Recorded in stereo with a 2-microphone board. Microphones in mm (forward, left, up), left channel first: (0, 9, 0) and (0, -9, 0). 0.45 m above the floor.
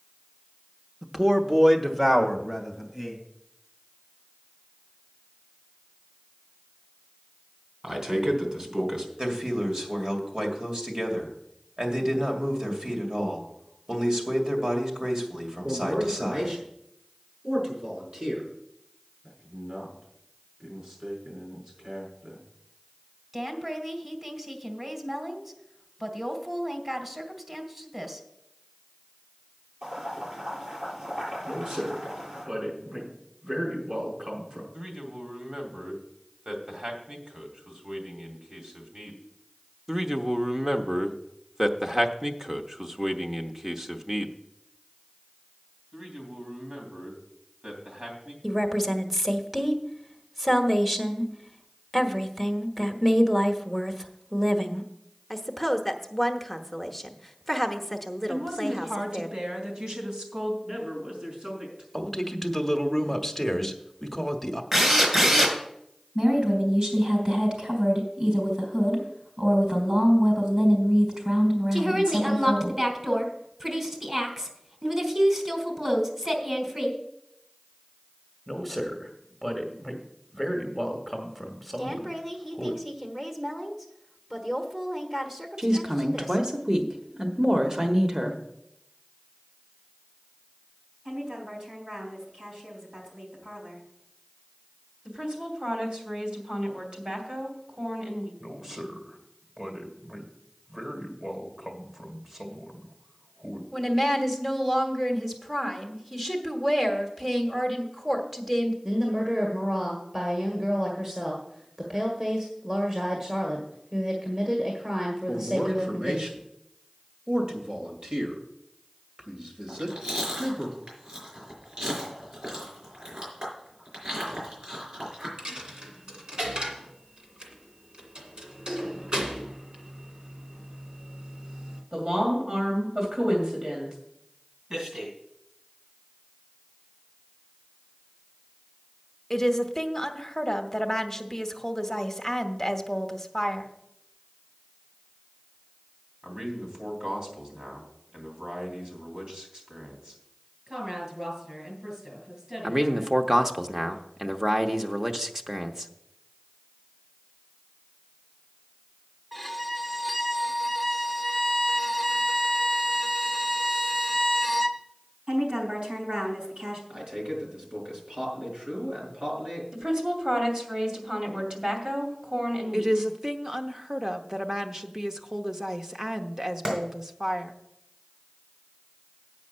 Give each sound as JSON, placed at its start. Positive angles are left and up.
{"t": 1.0, "sound": "a man speaking", "side_deg": -20, "distance_m": 0.9}
{"t": 7.8, "sound": "a man speaking", "side_deg": -45, "distance_m": 3.0}
{"t": 9.2, "sound": "a man speaking", "side_deg": -50, "distance_m": 2.5}
{"t": 15.6, "sound": "a man speaking", "side_deg": -55, "distance_m": 5.0}
{"t": 19.2, "sound": "a man speaking", "side_deg": -55, "distance_m": 6.0}
{"t": 23.3, "sound": "a woman speaking", "side_deg": -15, "distance_m": 1.8}
{"t": 29.8, "sound": "boiling", "side_deg": -60, "distance_m": 6.0}
{"t": 31.4, "sound": "a man speaking", "side_deg": -55, "distance_m": 6.0}
{"t": 34.7, "sound": "a man speaking", "side_deg": -55, "distance_m": 2.5}
{"t": 39.9, "sound": "a man speaking", "side_deg": -25, "distance_m": 0.8}
{"t": 45.9, "sound": "a man speaking", "side_deg": -70, "distance_m": 3.5}
{"t": 48.4, "sound": "a woman speaking", "side_deg": -10, "distance_m": 1.1}
{"t": 55.3, "sound": "a woman speaking", "side_deg": 10, "distance_m": 0.9}
{"t": 58.3, "sound": "a woman speaking", "side_deg": -70, "distance_m": 3.0}
{"t": 60.6, "sound": "a man speaking", "side_deg": -70, "distance_m": 5.5}
{"t": 61.9, "sound": "a man speaking", "side_deg": 5, "distance_m": 1.1}
{"t": 64.7, "sound": "a drill", "side_deg": -20, "distance_m": 2.5}
{"t": 66.2, "sound": "a woman speaking", "side_deg": -55, "distance_m": 4.5}
{"t": 71.7, "sound": "a woman speaking", "side_deg": -25, "distance_m": 2.5}
{"t": 78.5, "sound": "a man speaking", "side_deg": 0, "distance_m": 1.1}
{"t": 81.8, "sound": "a woman speaking", "side_deg": -20, "distance_m": 1.5}
{"t": 85.6, "sound": "a woman speaking", "side_deg": -40, "distance_m": 1.2}
{"t": 91.0, "sound": "a woman speaking", "side_deg": -60, "distance_m": 4.0}
{"t": 95.0, "sound": "a woman speaking", "side_deg": -60, "distance_m": 3.0}
{"t": 98.4, "sound": "a man speaking", "side_deg": -30, "distance_m": 2.5}
{"t": 103.7, "sound": "a woman speaking", "side_deg": -15, "distance_m": 1.5}
{"t": 108.8, "sound": "a woman speaking", "side_deg": -30, "distance_m": 1.6}
{"t": 115.3, "sound": "a man speaking", "side_deg": -60, "distance_m": 2.5}
{"t": 119.7, "sound": "chewing", "side_deg": -55, "distance_m": 5.0}
{"t": 125.4, "sound": "a dropped coin", "side_deg": -60, "distance_m": 1.9}
{"t": 131.9, "sound": "a woman speaking", "side_deg": -55, "distance_m": 2.5}
{"t": 134.7, "sound": "a man speaking", "side_deg": -30, "distance_m": 4.0}
{"t": 139.3, "sound": "a woman speaking", "side_deg": 20, "distance_m": 0.9}
{"t": 146.2, "sound": "a man speaking", "side_deg": -60, "distance_m": 3.0}
{"t": 150.7, "sound": "a woman speaking", "side_deg": -40, "distance_m": 6.0}
{"t": 152.6, "sound": "a man speaking", "side_deg": -20, "distance_m": 0.8}
{"t": 159.3, "sound": "a violin", "side_deg": 0, "distance_m": 0.7}
{"t": 165.3, "sound": "a woman speaking", "side_deg": -75, "distance_m": 4.0}
{"t": 166.9, "sound": "a man speaking", "side_deg": -70, "distance_m": 5.0}
{"t": 169.7, "sound": "a woman speaking", "side_deg": -45, "distance_m": 2.5}
{"t": 172.7, "sound": "a woman speaking", "side_deg": -30, "distance_m": 0.8}
{"t": 176.7, "sound": "a clap", "side_deg": -45, "distance_m": 3.5}